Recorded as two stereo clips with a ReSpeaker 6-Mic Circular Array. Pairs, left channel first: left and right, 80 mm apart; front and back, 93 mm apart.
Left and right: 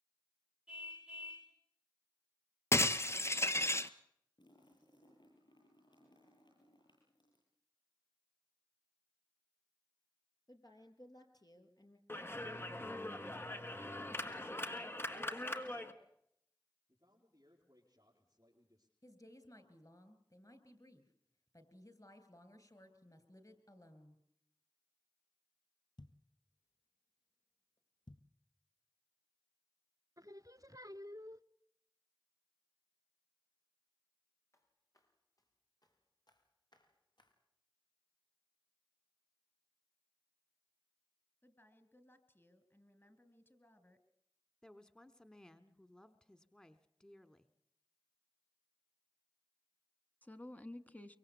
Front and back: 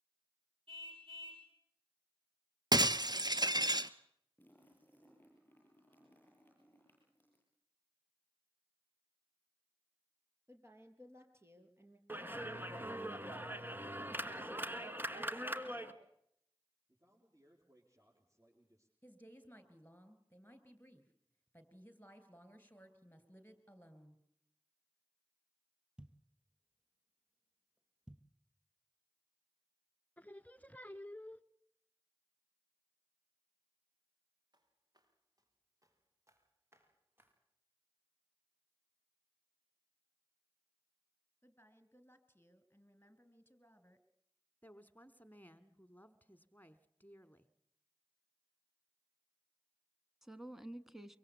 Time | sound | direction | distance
0.7 | a car horn | 170° right | 5 m
2.7 | breaking glass | 145° left | 0.8 m
4.4 | a splash | 70° left | 9.5 m
10.5 | a woman speaking | 120° left | 3.5 m
12.1 | a clap | 130° left | 1.7 m
16.9 | a man speaking | 135° right | 4.5 m
19.0 | a woman speaking | 65° left | 2.5 m
26.0 | a thud | 100° left | 1.2 m
30.2 | singing | 70° right | 0.6 m
34.5 | footsteps | 140° left | 5.5 m
41.4 | a woman speaking | 50° left | 2 m
44.6 | a woman speaking | 25° left | 1.0 m
50.2 | a woman speaking | 100° left | 1.0 m